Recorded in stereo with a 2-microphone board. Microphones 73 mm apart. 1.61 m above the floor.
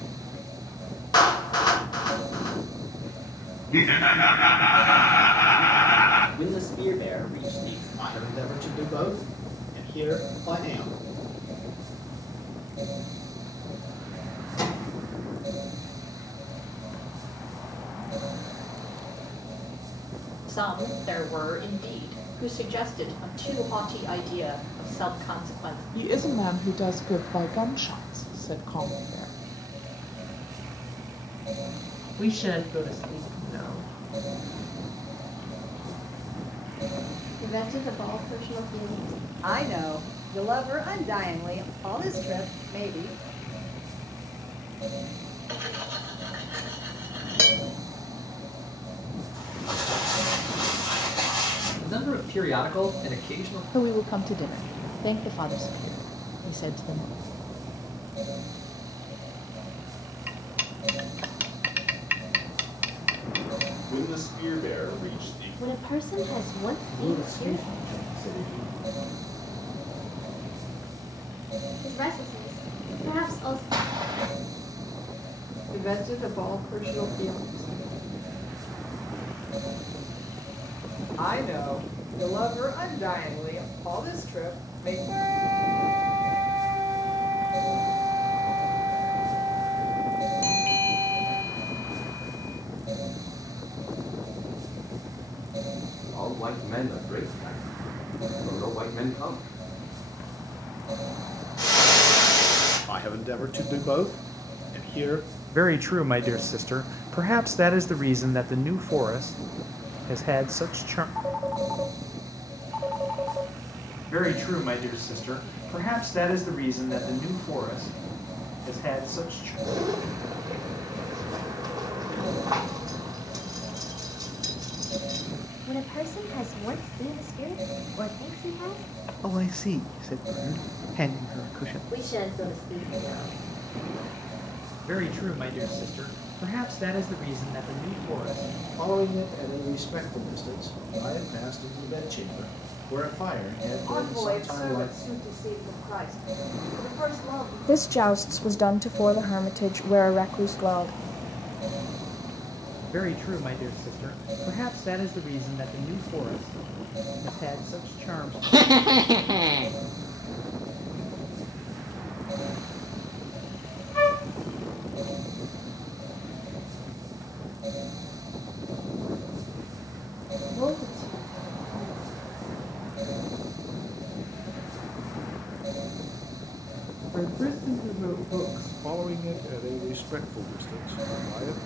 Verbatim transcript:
When the spear bearer reached these, I have endeavored to do both, and here I am. Some there were indeed who suggested a too haughty idea of self-consequence. He is a man who does good by gunshots, said Combeferre. We should go to sleep now. Inventive of all personal feelings. I know. You'll love her undyingly all this trip, maybe. The number of periodical and occasional... So we will come to dinner. Thank the Father Superior, he said to them all. When the spear bearer reached the... When a person has once seen the spear, said Eugene. His restlessness, perhaps also... Inventive of all personal feelings. I know. You'll love her undyingly all this trip. Make... All white men are great tonight, so no white men come. I have endeavored to do both, and here... Very true, my dear sister. Perhaps that is the reason that the New Forest has had such charm... Very true, my dear sister. Perhaps that is the reason that the New Forest has had such charm... When a person has once seen the spirit, or thinks he has... Oh, I see, said Bernard, handing her a cushion. We shan't go to sleep now. Very true, my dear sister. Perhaps that is the reason that the New Forest... Following it at a respectful distance, I had passed into the bedchamber, where a fire had been some time like... Christ. For the first love... This jousts was done to for the hermitage where a recluse dwelled. Very true, my dear sister. Perhaps that is the reason that the New Forest has had such charms. I burst into the books, following it at a respectful distance. I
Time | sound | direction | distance
1.1 | a clap | 85° left | 3.5 m
3.7 | laughter | 40° left (ahead or behind) | 1.3 m
6.4 | a man speaking | 85° left | 3.5 m
8.0 | a man speaking | 50° left (ahead or behind) | 4 m
14.6 | a microwave | 60° left (ahead or behind) | 3 m
20.5 | a woman speaking | 75° left (ahead or behind) | 5 m
25.9 | a woman speaking | 70° left (ahead or behind) | 1.1 m
32.2 | a woman speaking | 5° left (ahead or behind) | 2 m
37.4 | a woman speaking | 65° left (ahead or behind) | 3 m
39.4 | a woman speaking | 35° right (ahead or behind) | 1.6 m
45.5 | cutlery clinking | 30° right (ahead or behind) | 2.5 m
49.3 | crumpling | 65° left (ahead or behind) | 4 m
51.8 | a man speaking | 50° left (ahead or behind) | 3 m
53.7 | a woman speaking | 75° left (ahead or behind) | 0.7 m
60.3 | cutlery clinking | 25° right (ahead or behind) | 0.7 m
63.9 | a man speaking | 85° left | 4 m
65.6 | a woman speaking | 85° left | 1.3 m
66.9 | a man speaking | 45° left (ahead or behind) | 1.7 m
71.8 | a woman speaking | 70° left (ahead or behind) | 3.5 m
73.7 | an explosion | 75° right (ahead or behind) | 2.5 m
75.7 | a woman speaking | 40° left (ahead or behind) | 4 m
81.2 | a woman speaking | 35° left (ahead or behind) | 2.5 m
85.1 | a flute | 35° right (ahead or behind) | 2 m
90.4 | a bell | 30° left (ahead or behind) | 1.4 m
96.1 | a man speaking | 30° left (ahead or behind) | 4 m
101.6 | frying | 55° left (ahead or behind) | 4 m
102.9 | a man speaking | 30° left (ahead or behind) | 1.0 m
105.5 | a man speaking | 40° right (ahead or behind) | 0.7 m
111.2 | a phone ringing | 25° right (ahead or behind) | 3 m
114.1 | a man speaking | 30° left (ahead or behind) | 4 m
119.7 | a zipper | 60° right (ahead or behind) | 2.5 m
125.7 | a woman speaking | 40° left (ahead or behind) | 1.3 m
129.2 | a man speaking | 10° left (ahead or behind) | 0.6 m
131.9 | a woman speaking | 50° left (ahead or behind) | 5 m
134.8 | a man speaking | 15° right (ahead or behind) | 1.2 m
138.8 | a man speaking | 50° left (ahead or behind) | 2.5 m
143.9 | a woman speaking | 50° left (ahead or behind) | 4.5 m
147.7 | a woman speaking | 45° left (ahead or behind) | 0.6 m
152.9 | a man speaking | 30° left (ahead or behind) | 0.8 m
158.4 | laughter | 65° right (ahead or behind) | 0.6 m
163.9 | a flute | 45° left (ahead or behind) | 4.5 m
170.5 | a woman speaking | 35° left (ahead or behind) | 2.5 m
177.1 | a woman speaking | 30° left (ahead or behind) | 1.2 m
178.8 | a man speaking | 30° right (ahead or behind) | 0.8 m